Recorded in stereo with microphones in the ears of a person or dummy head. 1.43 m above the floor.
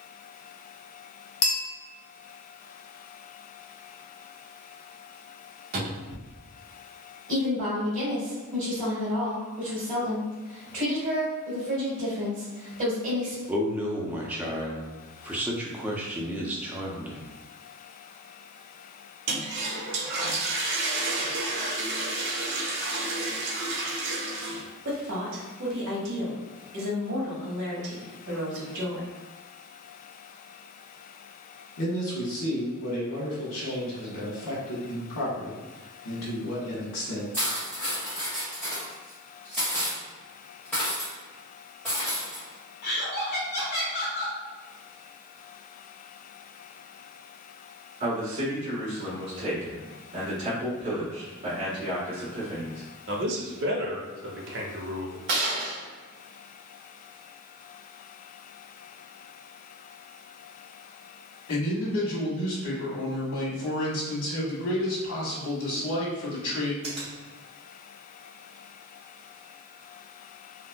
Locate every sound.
1.4 s a bell: 70° left (ahead or behind), 1.0 m
5.7 s a cupboard door: 55° right (ahead or behind), 1.0 m
7.3 s a woman speaking: 45° right (ahead or behind), 1.9 m
13.5 s a man speaking: 10° right (ahead or behind), 0.6 m
19.3 s a toilet flushing: 65° right (ahead or behind), 0.8 m
24.9 s a woman speaking: 65° right (ahead or behind), 1.7 m
31.8 s a man speaking: 80° left, 1.2 m
37.3 s cutlery clinking: 5° left (ahead or behind), 0.8 m
42.8 s laughter: 55° left (ahead or behind), 0.7 m
48.0 s a man speaking: 45° right (ahead or behind), 1.3 m
53.1 s a man speaking: 60° right (ahead or behind), 0.8 m
55.3 s a gunshot: 50° right (ahead or behind), 2.0 m
61.5 s a man speaking: 75° left (ahead or behind), 1.4 m
66.8 s a finger snap: 30° right (ahead or behind), 1.6 m